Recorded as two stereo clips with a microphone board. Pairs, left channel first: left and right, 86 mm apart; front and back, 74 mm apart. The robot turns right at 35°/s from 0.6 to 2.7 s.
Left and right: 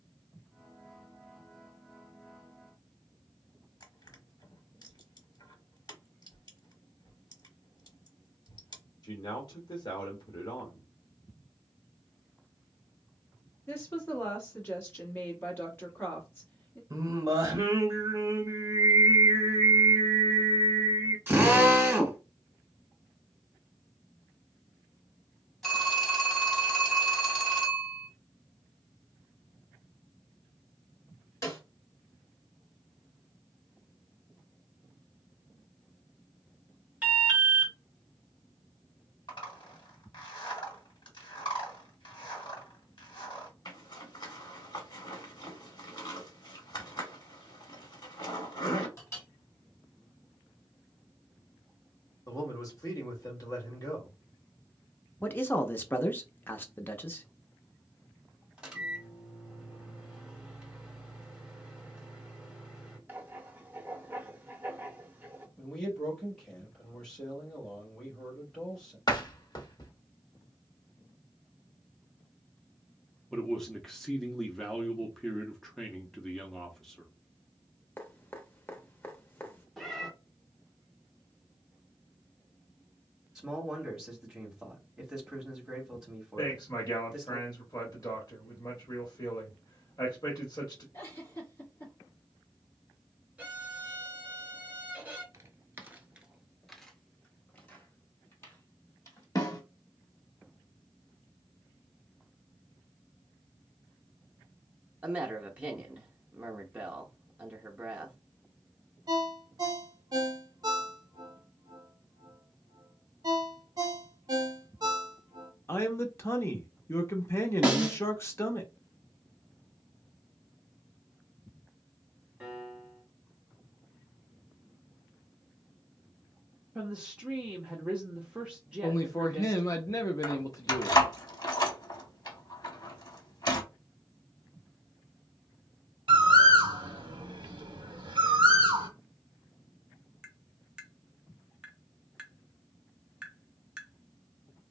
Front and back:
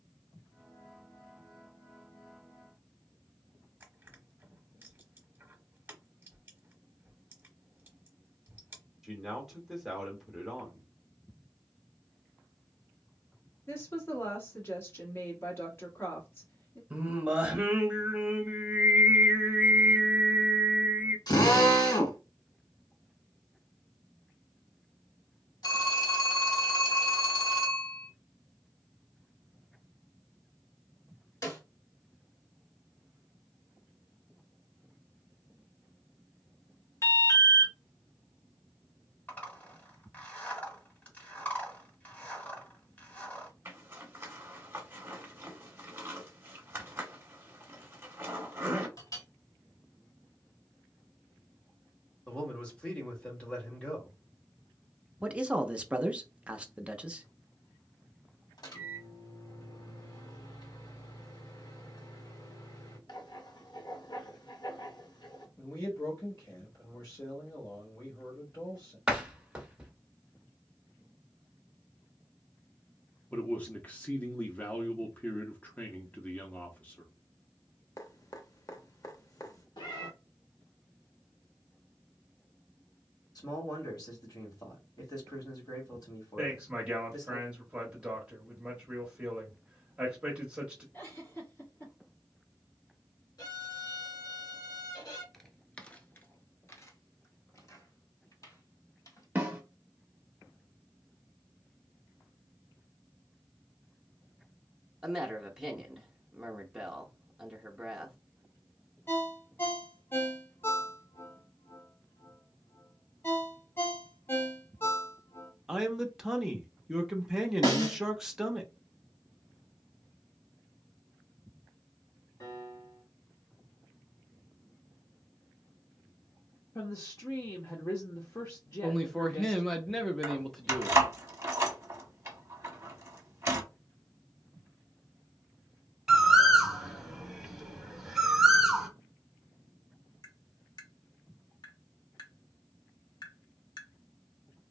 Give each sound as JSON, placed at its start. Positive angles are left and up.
{"t": 3.8, "sound": "crushing", "azimuth_deg": 115, "distance_m": 1.1}
{"t": 9.0, "sound": "a man speaking", "azimuth_deg": 95, "distance_m": 1.0}
{"t": 13.7, "sound": "a woman speaking", "azimuth_deg": 40, "distance_m": 1.3}
{"t": 16.9, "sound": "singing", "azimuth_deg": -115, "distance_m": 0.7}
{"t": 21.3, "sound": "a drill", "azimuth_deg": -25, "distance_m": 1.2}
{"t": 25.6, "sound": "a phone ringing", "azimuth_deg": 5, "distance_m": 1.7}
{"t": 31.4, "sound": "a snare drum", "azimuth_deg": 40, "distance_m": 1.5}
{"t": 37.0, "sound": "an alarm", "azimuth_deg": -20, "distance_m": 1.2}
{"t": 39.3, "sound": "a zipper", "azimuth_deg": 65, "distance_m": 1.2}
{"t": 43.6, "sound": "a zipper", "azimuth_deg": 120, "distance_m": 1.1}
{"t": 49.0, "sound": "a clink", "azimuth_deg": 35, "distance_m": 1.8}
{"t": 52.3, "sound": "a man speaking", "azimuth_deg": 70, "distance_m": 1.3}
{"t": 55.2, "sound": "a man speaking", "azimuth_deg": 125, "distance_m": 0.5}
{"t": 58.6, "sound": "a microwave", "azimuth_deg": -10, "distance_m": 1.5}
{"t": 63.1, "sound": "writing", "azimuth_deg": -20, "distance_m": 0.6}
{"t": 65.6, "sound": "a man speaking", "azimuth_deg": 10, "distance_m": 1.4}
{"t": 69.1, "sound": "a door slam", "azimuth_deg": 105, "distance_m": 0.8}
{"t": 73.3, "sound": "a man speaking", "azimuth_deg": 10, "distance_m": 0.6}
{"t": 78.0, "sound": "dripping", "azimuth_deg": 30, "distance_m": 0.6}
{"t": 79.8, "sound": "a cat meowing", "azimuth_deg": 5, "distance_m": 1.0}
{"t": 83.3, "sound": "a man speaking", "azimuth_deg": -5, "distance_m": 1.6}
{"t": 86.4, "sound": "a man speaking", "azimuth_deg": 110, "distance_m": 0.9}
{"t": 90.9, "sound": "a giggle", "azimuth_deg": 45, "distance_m": 1.9}
{"t": 93.4, "sound": "a violin", "azimuth_deg": -15, "distance_m": 1.7}
{"t": 95.3, "sound": "footsteps", "azimuth_deg": -85, "distance_m": 0.8}
{"t": 99.3, "sound": "a snare drum", "azimuth_deg": 120, "distance_m": 1.1}
{"t": 105.0, "sound": "a woman speaking", "azimuth_deg": -120, "distance_m": 0.5}
{"t": 109.1, "sound": "a ringtone", "azimuth_deg": -60, "distance_m": 0.6}
{"t": 115.7, "sound": "a man speaking", "azimuth_deg": 105, "distance_m": 0.6}
{"t": 117.6, "sound": "a snare drum", "azimuth_deg": -15, "distance_m": 1.4}
{"t": 122.4, "sound": "a piano", "azimuth_deg": -10, "distance_m": 1.6}
{"t": 126.8, "sound": "a woman speaking", "azimuth_deg": -15, "distance_m": 0.6}
{"t": 128.8, "sound": "a man speaking", "azimuth_deg": 80, "distance_m": 0.5}
{"t": 130.2, "sound": "keys jangling", "azimuth_deg": 130, "distance_m": 0.8}
{"t": 136.1, "sound": "a bird", "azimuth_deg": -100, "distance_m": 0.6}
{"t": 140.2, "sound": "tapping", "azimuth_deg": -10, "distance_m": 0.7}